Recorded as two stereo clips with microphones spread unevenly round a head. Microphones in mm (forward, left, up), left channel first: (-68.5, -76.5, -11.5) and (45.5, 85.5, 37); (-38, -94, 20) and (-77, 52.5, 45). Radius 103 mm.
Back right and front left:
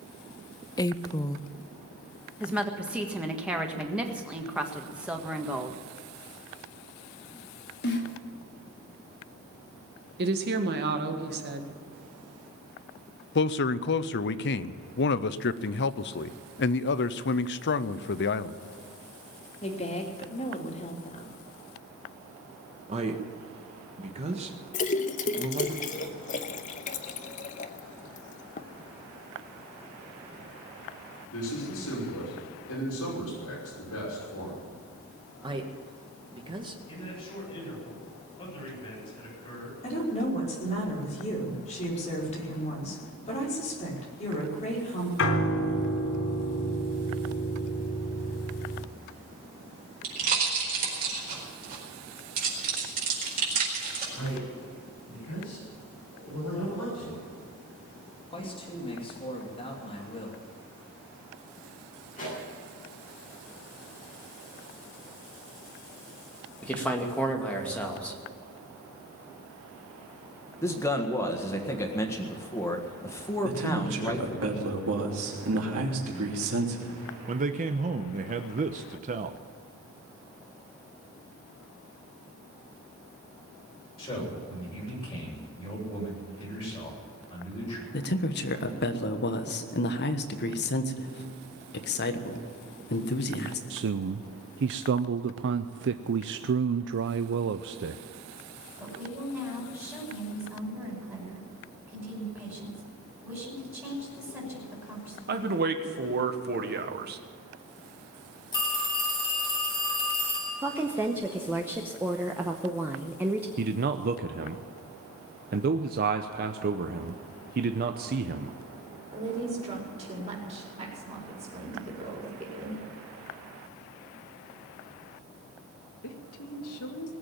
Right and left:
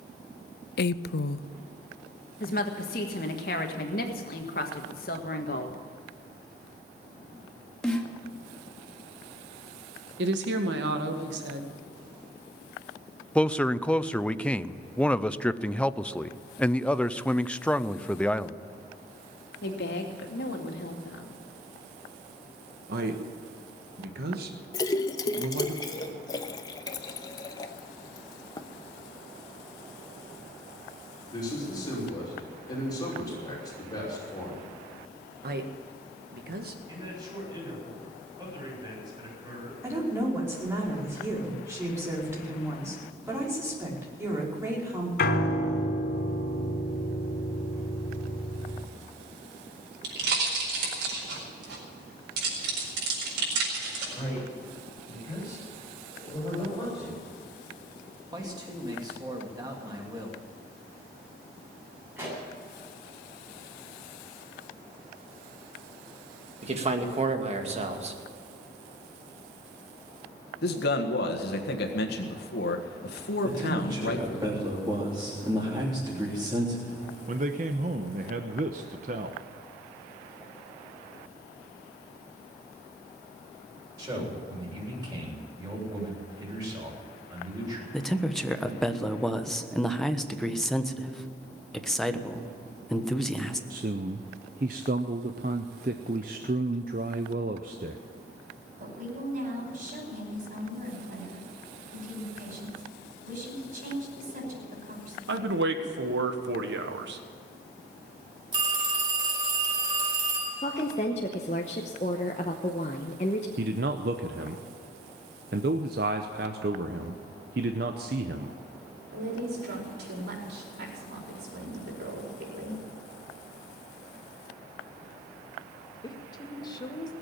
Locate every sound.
0.8 s a woman speaking: 55° right, 0.5 m
2.4 s a woman speaking: 25° right, 1.6 m
7.8 s a snare drum: 165° right, 2.0 m
10.2 s a woman speaking: 95° left, 1.8 m
13.3 s a man speaking: 160° right, 0.7 m
19.6 s a woman speaking: 60° right, 2 m
22.9 s a man speaking: 110° left, 1.3 m
24.7 s a splash: 125° right, 0.8 m
31.3 s a man speaking: 140° right, 5.5 m
35.4 s a man speaking: 125° left, 2 m
36.9 s a man speaking: 165° left, 8 m
39.8 s a woman speaking: 175° left, 5 m
45.2 s a piano: 95° right, 3 m
50.0 s a pop: 100° left, 4.5 m
54.1 s a man speaking: 140° right, 8 m
58.3 s a man speaking: 170° left, 2.5 m
62.2 s a pop: straight behind, 8.5 m
66.6 s a man speaking: 150° left, 2.5 m
70.6 s a man speaking: 45° right, 1.7 m
73.4 s a man speaking: 35° left, 3 m
77.3 s a man speaking: 80° left, 0.8 m
84.0 s a man speaking: 170° left, 7.5 m
87.9 s a man speaking: 165° right, 1.3 m
93.7 s a man speaking: 60° left, 0.5 m
98.8 s a woman speaking: 135° left, 5.5 m
105.3 s a man speaking: 100° left, 1.5 m
108.5 s a phone ringing: 160° left, 5 m
110.6 s a woman speaking: 15° right, 0.8 m
113.6 s a man speaking: 85° left, 0.7 m
119.1 s a woman speaking: 115° left, 5 m
126.0 s a woman speaking: 140° right, 1.9 m